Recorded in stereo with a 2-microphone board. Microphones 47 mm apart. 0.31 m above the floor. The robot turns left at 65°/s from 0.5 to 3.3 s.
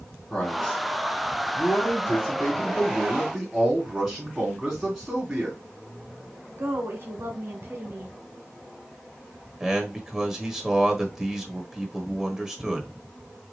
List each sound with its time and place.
0.3 s a man speaking: 155° left, 2 m; by 5.6 s 30° right, 2 m
6.6 s a woman speaking: 60° right (ahead or behind), 1.8 m
9.6 s a man speaking: 10° right (ahead or behind), 1.2 m